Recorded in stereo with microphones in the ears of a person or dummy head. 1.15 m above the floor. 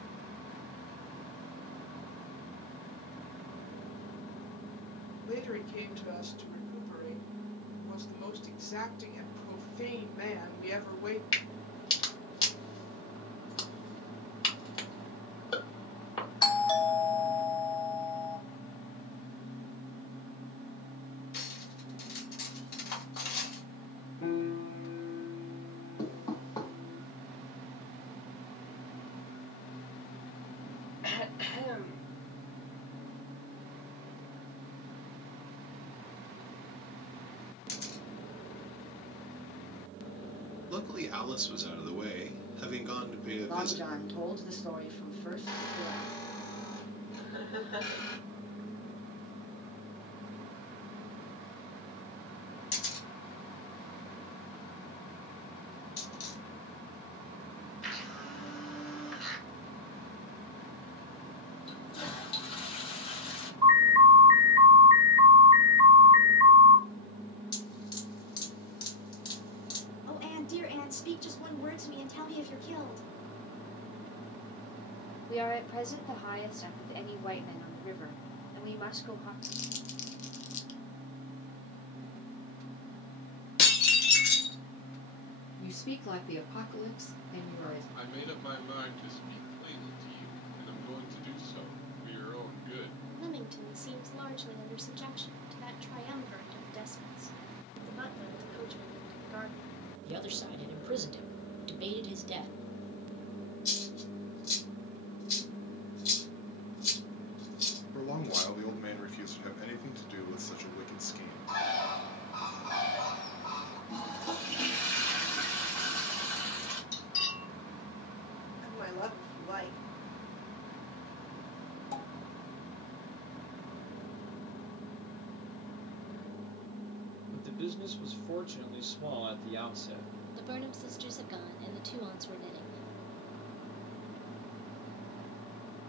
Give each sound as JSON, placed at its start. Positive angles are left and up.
{"t": 5.2, "sound": "a woman speaking", "side_deg": 70, "distance_m": 1.2}
{"t": 11.3, "sound": "a crack", "side_deg": 25, "distance_m": 1.4}
{"t": 16.4, "sound": "a doorbell", "side_deg": 25, "distance_m": 0.6}
{"t": 21.3, "sound": "cutlery clinking", "side_deg": 55, "distance_m": 1.2}
{"t": 24.2, "sound": "a piano", "side_deg": 35, "distance_m": 1.7}
{"t": 26.0, "sound": "knocking", "side_deg": 15, "distance_m": 0.7}
{"t": 31.0, "sound": "throat clearing", "side_deg": 70, "distance_m": 2.0}
{"t": 37.7, "sound": "a camera shutter", "side_deg": 55, "distance_m": 0.6}
{"t": 40.7, "sound": "a man speaking", "side_deg": -5, "distance_m": 0.6}
{"t": 43.5, "sound": "a man speaking", "side_deg": 0, "distance_m": 1.3}
{"t": 45.5, "sound": "a squeak", "side_deg": 20, "distance_m": 1.3}
{"t": 47.2, "sound": "laughter", "side_deg": 40, "distance_m": 2.5}
{"t": 52.7, "sound": "a camera shutter", "side_deg": 60, "distance_m": 1.0}
{"t": 56.0, "sound": "a dropped coin", "side_deg": 65, "distance_m": 1.2}
{"t": 57.8, "sound": "a blender", "side_deg": -5, "distance_m": 1.2}
{"t": 61.6, "sound": "a toilet flushing", "side_deg": 30, "distance_m": 0.9}
{"t": 63.6, "sound": "an alarm", "side_deg": -40, "distance_m": 1.1}
{"t": 67.5, "sound": "dripping", "side_deg": 25, "distance_m": 1.7}
{"t": 70.1, "sound": "a woman speaking", "side_deg": 65, "distance_m": 1.7}
{"t": 75.3, "sound": "a woman speaking", "side_deg": 25, "distance_m": 0.6}
{"t": 79.4, "sound": "crumpling", "side_deg": 40, "distance_m": 0.5}
{"t": 83.6, "sound": "dishes clattering", "side_deg": 60, "distance_m": 1.2}
{"t": 85.6, "sound": "a woman speaking", "side_deg": 55, "distance_m": 0.7}
{"t": 87.9, "sound": "a man speaking", "side_deg": 25, "distance_m": 1.7}
{"t": 93.2, "sound": "a woman speaking", "side_deg": -10, "distance_m": 0.9}
{"t": 100.0, "sound": "a man speaking", "side_deg": -40, "distance_m": 0.8}
{"t": 103.7, "sound": "a dropped coin", "side_deg": 45, "distance_m": 1.4}
{"t": 107.9, "sound": "a man speaking", "side_deg": 65, "distance_m": 0.7}
{"t": 111.5, "sound": "a bird", "side_deg": 20, "distance_m": 1.3}
{"t": 113.9, "sound": "a toilet flushing", "side_deg": 10, "distance_m": 1.4}
{"t": 116.9, "sound": "cutlery clinking", "side_deg": 80, "distance_m": 2.0}
{"t": 118.6, "sound": "a woman speaking", "side_deg": 35, "distance_m": 1.8}
{"t": 121.9, "sound": "a pop", "side_deg": 70, "distance_m": 2.0}
{"t": 127.3, "sound": "a man speaking", "side_deg": -60, "distance_m": 0.5}
{"t": 130.4, "sound": "a woman speaking", "side_deg": -30, "distance_m": 0.5}